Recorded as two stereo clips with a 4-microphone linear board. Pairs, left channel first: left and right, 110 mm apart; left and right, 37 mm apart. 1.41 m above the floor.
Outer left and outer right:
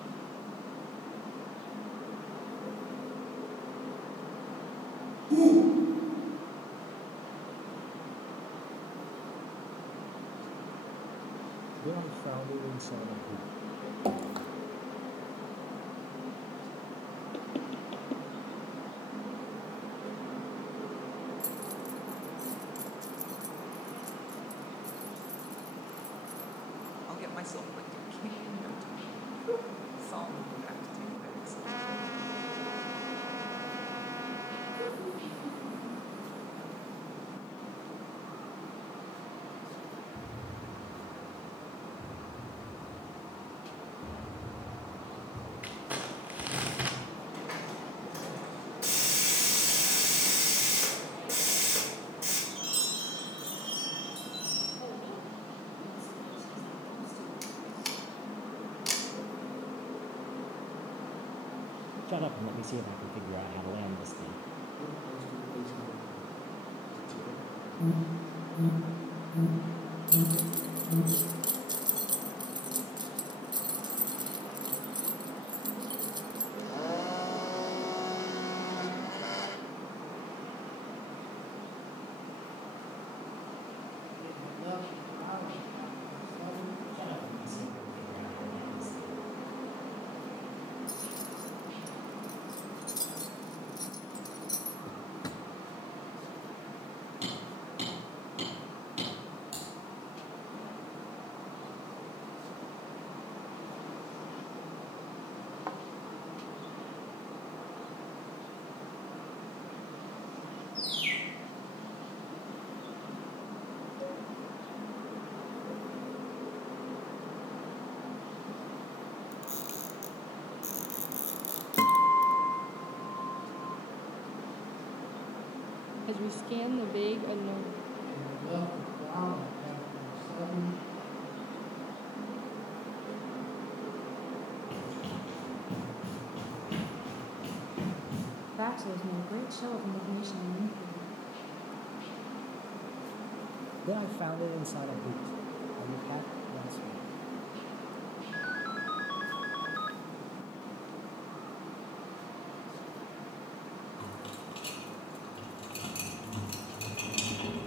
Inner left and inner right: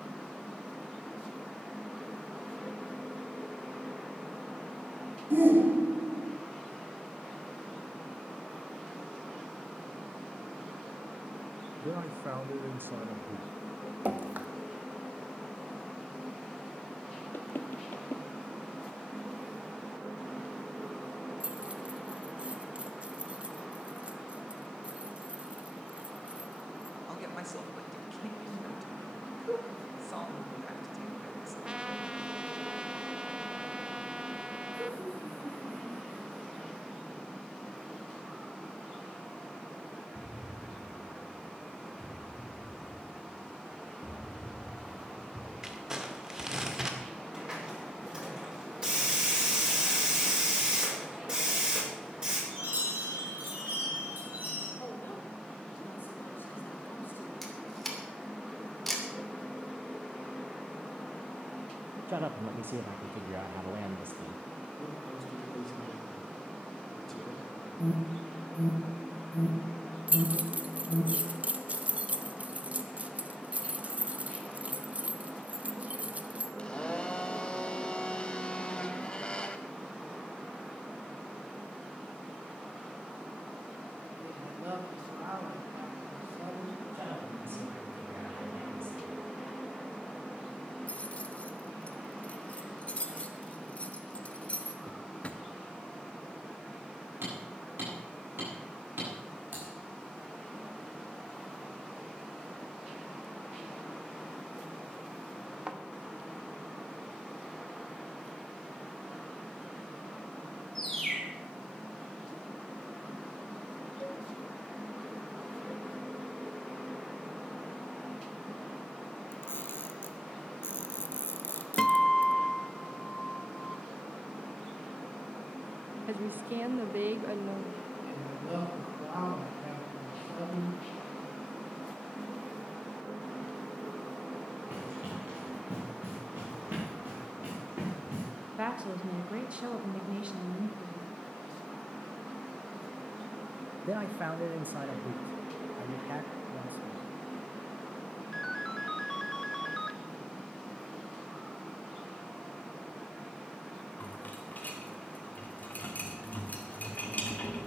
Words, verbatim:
Then I found it inside a book. I'll get myself like a cake in no time. Song will have to take a minute. Shut up and let me see if I can figure out how to land this thing. As we scan the vague unknown. Baxter made a great show of indignation and inquiry. Then I found it inside a boot. I looked at it last week.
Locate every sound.
5.3 s a shout: 75° right (ahead or behind), 1.6 m
11.8 s a man speaking: 70° right (ahead or behind), 0.6 m
14.1 s dripping: 55° right (ahead or behind), 1.2 m
17.3 s knocking: 75° left (ahead or behind), 0.7 m
21.4 s keys jangling: 35° right (ahead or behind), 0.8 m
27.1 s a woman speaking: centre (ahead or behind), 2 m
31.6 s a trumpet: 25° right (ahead or behind), 0.7 m
34.7 s laughter: 70° right (ahead or behind), 6.5 m
40.1 s an explosion: 30° right (ahead or behind), 5 m
45.6 s crumpling: 15° right (ahead or behind), 1.8 m
47.3 s a hiss: 20° right (ahead or behind), 7 m
52.5 s a chime: 60° right (ahead or behind), 5.5 m
54.8 s a woman speaking: 75° left (ahead or behind), 4.5 m
57.4 s a camera shutter: centre (ahead or behind), 2.5 m
62.1 s a man speaking: 80° right, 0.5 m
64.8 s a man speaking: 5° left (ahead or behind), 3 m
67.8 s an alarm: 60° left (ahead or behind), 2.5 m
70.1 s keys jangling: 40° right (ahead or behind), 0.9 m
76.6 s a blender: 30° left (ahead or behind), 1.3 m
84.2 s a man speaking: 85° right, 3 m
86.9 s a man speaking: 85° right, 6.5 m
90.9 s keys jangling: 40° left (ahead or behind), 1.0 m
94.9 s a drawer: 35° left (ahead or behind), 0.9 m
97.2 s hammering: 80° right, 8.5 m
99.5 s typing on a keyboard: 65° right (ahead or behind), 5.5 m
105.7 s a thud: 30° right (ahead or behind), 1.3 m
110.8 s a bird: 10° left (ahead or behind), 4 m
114.0 s a cowbell: 40° left (ahead or behind), 1.1 m
119.3 s a camera shutter: 80° left, 0.9 m
121.8 s a guitar: 20° left (ahead or behind), 0.5 m
126.1 s a woman speaking: 65° right (ahead or behind), 0.6 m
128.0 s a man speaking: 50° right (ahead or behind), 6 m
134.7 s running footsteps: 75° right (ahead or behind), 7 m; by 138.2 s 60° right (ahead or behind), 7 m
138.5 s a woman speaking: 35° right (ahead or behind), 1.5 m
143.8 s a man speaking: 55° right (ahead or behind), 0.8 m
148.3 s a ringtone: 15° left (ahead or behind), 0.7 m
154.0 s a rattle: 55° left (ahead or behind), 2.5 m